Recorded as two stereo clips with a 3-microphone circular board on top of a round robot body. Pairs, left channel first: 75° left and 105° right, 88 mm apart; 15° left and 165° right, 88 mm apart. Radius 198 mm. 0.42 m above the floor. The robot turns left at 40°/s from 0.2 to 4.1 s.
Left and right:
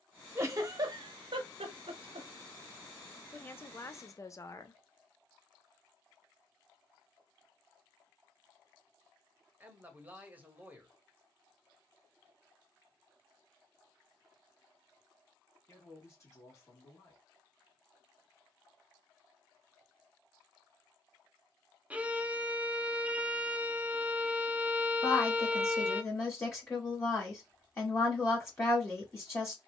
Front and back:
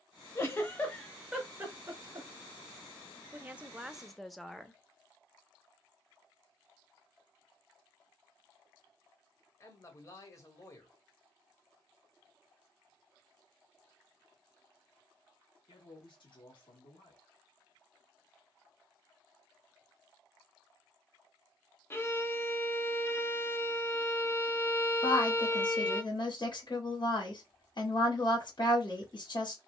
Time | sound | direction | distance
0.3 | a giggle | 40° right | 0.8 m
3.3 | a woman speaking | 135° left | 0.8 m
9.6 | a man speaking | 35° right | 1.5 m
15.7 | a man speaking | 20° left | 1.7 m
21.9 | a violin | 35° right | 0.9 m
25.0 | a woman speaking | 15° left | 2 m